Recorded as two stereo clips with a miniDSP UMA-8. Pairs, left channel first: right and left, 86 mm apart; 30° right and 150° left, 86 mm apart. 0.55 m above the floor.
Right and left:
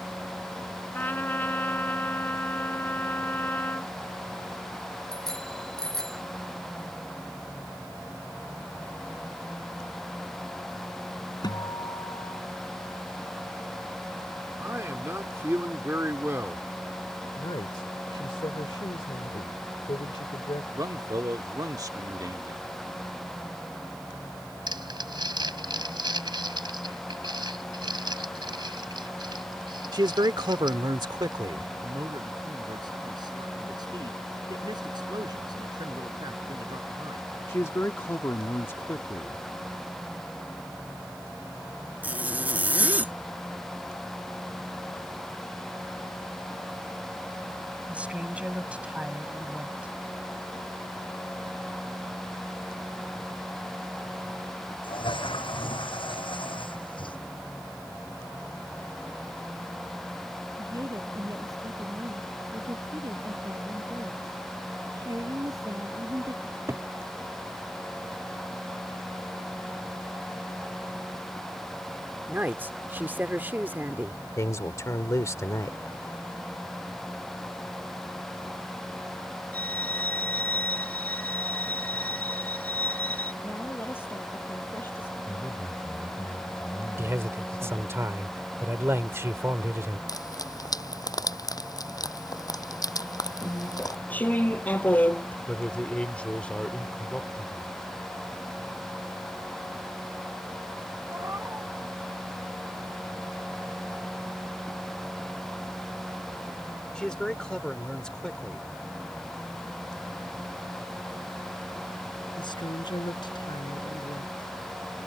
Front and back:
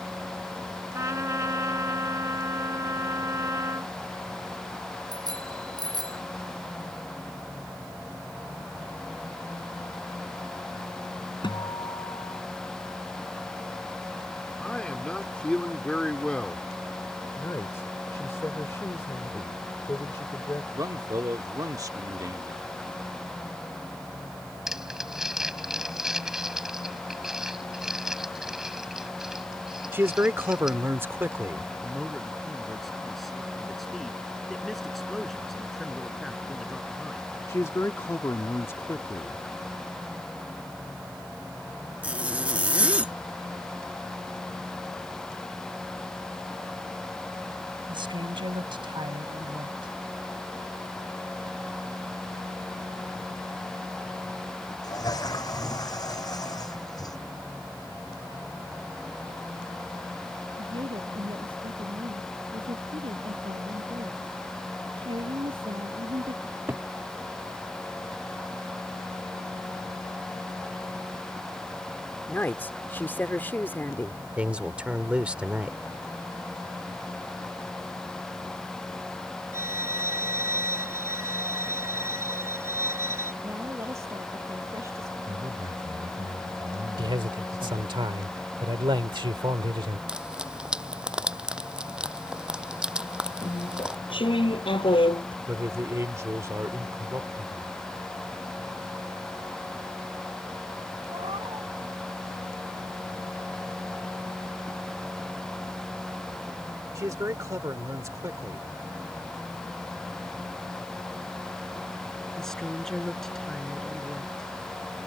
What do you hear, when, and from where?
0.9 s a trumpet: 155° right
5.1 s a bicycle bell: 175° right
11.4 s a guitar: 55° right
14.6 s a man speaking: 40° left
17.4 s a woman speaking: 85° right
20.7 s a man speaking: 115° left
24.7 s crumpling: 65° left
29.9 s a man speaking: 90° left
31.8 s a man speaking: 55° left
37.5 s a man speaking: 55° right
42.0 s a zipper: 100° left
47.9 s a woman speaking: 165° left
54.8 s a toilet flushing: 75° right
60.6 s a woman speaking: 140° left
66.4 s a cupboard door: 100° left
72.3 s a woman speaking: 30° left
74.4 s a man speaking: 135° right
79.5 s a violin: 160° right
83.4 s a woman speaking: 155° right
85.3 s a man speaking: 170° right
87.0 s a man speaking: 145° left
90.1 s frying: 130° right
93.4 s chewing: 20° right
95.5 s a man speaking: 160° right
101.1 s a cat meowing: 150° left
107.0 s a man speaking: 170° right
112.4 s a woman speaking: 115° right